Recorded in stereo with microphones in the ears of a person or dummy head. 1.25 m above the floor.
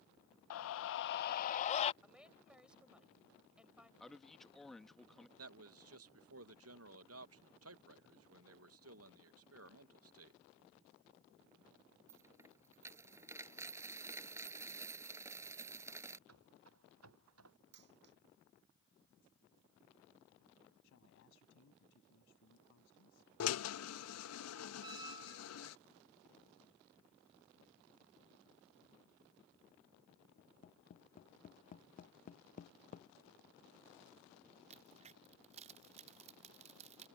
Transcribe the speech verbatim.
A man who marries for money. And five out of each orange will come... That was just before the general adoption of typewriters, when they were still in the experimental stage. Shall I ascertain particular stream constants?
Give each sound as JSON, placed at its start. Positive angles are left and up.
{"t": 0.5, "sound": "a scream", "side_deg": 85}
{"t": 2.0, "sound": "a woman speaking", "side_deg": -5}
{"t": 4.0, "sound": "a man speaking", "side_deg": 5}
{"t": 5.4, "sound": "a man speaking", "side_deg": -70}
{"t": 12.1, "sound": "a dropped coin", "side_deg": -15}
{"t": 16.3, "sound": "running footsteps", "side_deg": -85}
{"t": 17.7, "sound": "a dropped coin", "side_deg": -55}
{"t": 20.8, "sound": "a woman speaking", "side_deg": 75}
{"t": 23.4, "sound": "a drill", "side_deg": 80}
{"t": 24.8, "sound": "a squeak", "side_deg": -25}
{"t": 30.4, "sound": "tapping", "side_deg": 40}
{"t": 34.7, "sound": "a crack", "side_deg": -40}